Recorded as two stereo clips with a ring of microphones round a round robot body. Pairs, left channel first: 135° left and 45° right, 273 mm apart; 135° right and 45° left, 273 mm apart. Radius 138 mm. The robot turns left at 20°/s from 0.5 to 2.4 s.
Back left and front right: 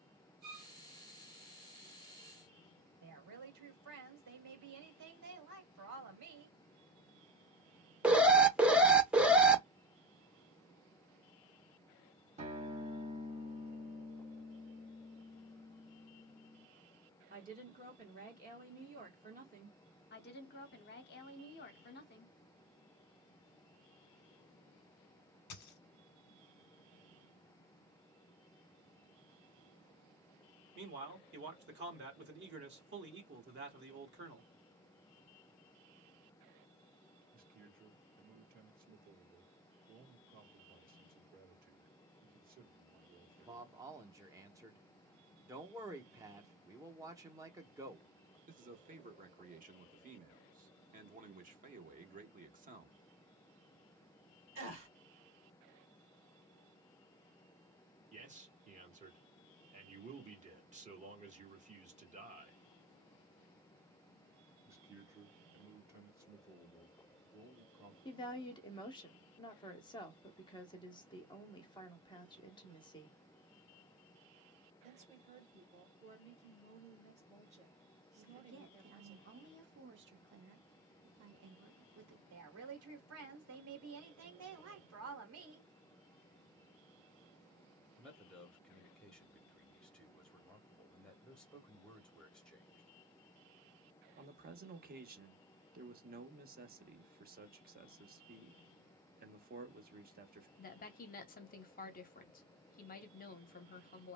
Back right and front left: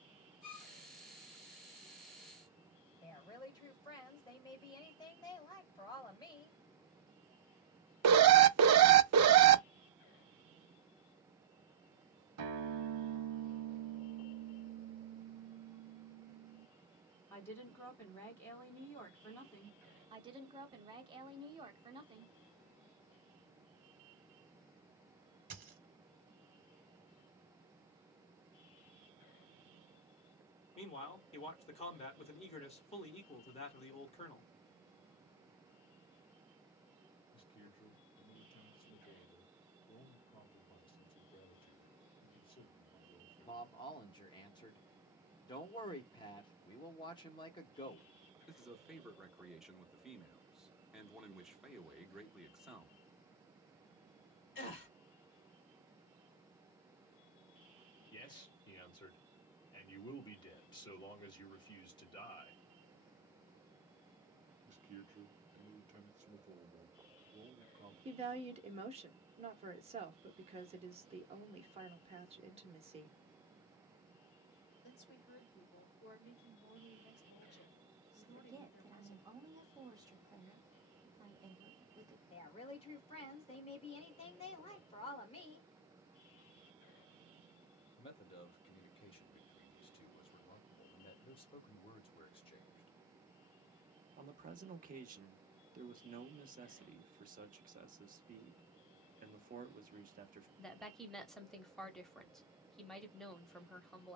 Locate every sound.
0.4 s a violin: 40° right, 2 m; by 0.7 s 45° right, 2 m
3.0 s a woman speaking: 60° right, 1.5 m
8.0 s an alarm: 40° left, 0.6 m
12.4 s a guitar: 25° left, 0.7 m
17.3 s a woman speaking: 65° right, 1.4 m
20.1 s a woman speaking: 110° left, 0.8 m
25.5 s a dropped coin: 110° left, 0.8 m
30.8 s a man speaking: 75° right, 1.2 m
37.3 s a man speaking: 75° right, 1.6 m
43.5 s a man speaking: 100° right, 0.7 m
48.5 s a man speaking: 40° right, 0.7 m
54.5 s a gasp: 80° right, 2.5 m
58.1 s a man speaking: 75° right, 1.3 m
64.7 s a man speaking: 25° left, 1.1 m
68.0 s a woman speaking: 80° left, 0.8 m
74.8 s a woman speaking: 100° right, 1.5 m
78.2 s a woman speaking: 25° right, 0.9 m
82.3 s a woman speaking: 70° right, 1.4 m
88.0 s a man speaking: 145° right, 0.9 m
94.2 s a man speaking: straight ahead, 0.9 m
100.6 s a woman speaking: 140° left, 0.7 m